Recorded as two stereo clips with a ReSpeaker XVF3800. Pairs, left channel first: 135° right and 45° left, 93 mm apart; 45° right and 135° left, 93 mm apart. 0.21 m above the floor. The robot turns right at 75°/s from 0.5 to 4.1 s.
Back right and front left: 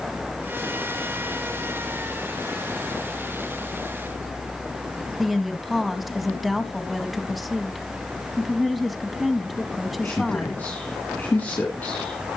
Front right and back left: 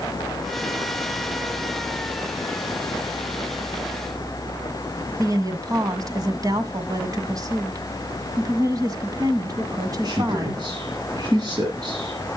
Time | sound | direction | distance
5.2 | a woman speaking | 130° left | 1.4 m
10.0 | a man speaking | 160° left | 2.5 m